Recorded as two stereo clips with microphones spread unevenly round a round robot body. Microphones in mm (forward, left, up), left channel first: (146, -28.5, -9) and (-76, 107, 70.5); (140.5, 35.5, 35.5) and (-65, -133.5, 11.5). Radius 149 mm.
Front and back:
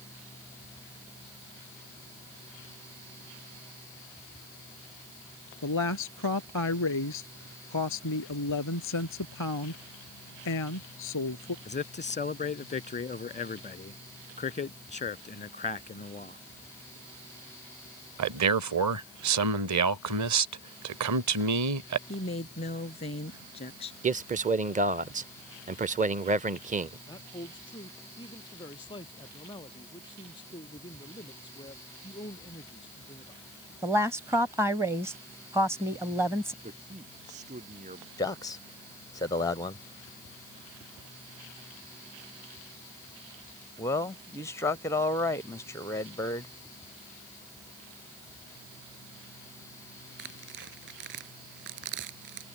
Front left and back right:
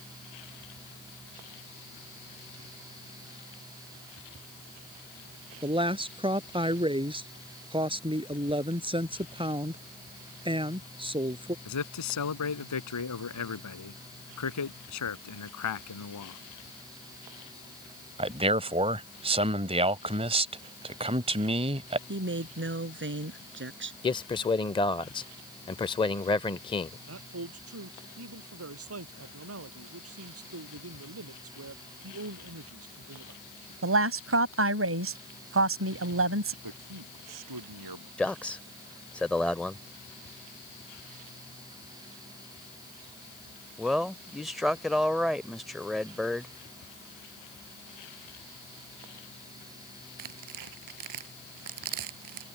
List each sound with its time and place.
5.6 s a woman speaking: 70° right
11.7 s a man speaking: 25° left
18.2 s a man speaking: 160° left
22.1 s a woman speaking: 95° right
24.0 s a man speaking: 90° left
27.1 s a man speaking: 105° right
33.8 s a woman speaking: 120° right
36.6 s a man speaking: 145° right
38.2 s a man speaking: 50° right
43.8 s a man speaking: 60° right
50.2 s tearing paper: 155° right